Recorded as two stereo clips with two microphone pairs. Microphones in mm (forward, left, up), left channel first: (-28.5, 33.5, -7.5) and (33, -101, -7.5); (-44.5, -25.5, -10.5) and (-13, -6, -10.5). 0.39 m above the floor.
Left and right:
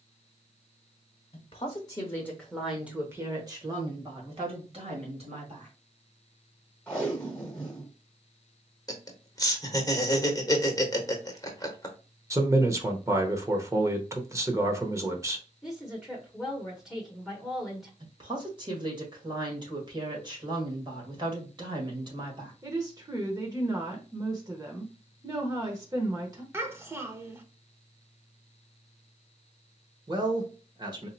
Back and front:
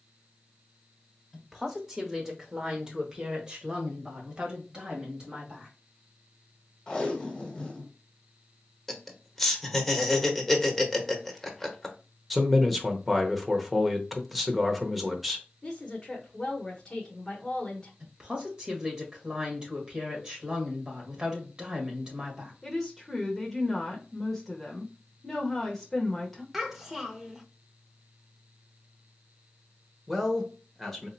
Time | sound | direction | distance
1.3 | a woman speaking | 130° left | 1.2 m
6.9 | tape being pulled | 175° right | 1.5 m
8.9 | laughter | 145° left | 0.9 m
12.3 | a man speaking | 60° right | 0.8 m
15.6 | a woman speaking | 145° right | 1.2 m
18.0 | a woman speaking | 30° right | 1.8 m
22.6 | a woman speaking | 70° right | 0.9 m
26.5 | a child speaking | 45° right | 0.8 m
30.1 | a man speaking | 70° right | 1.1 m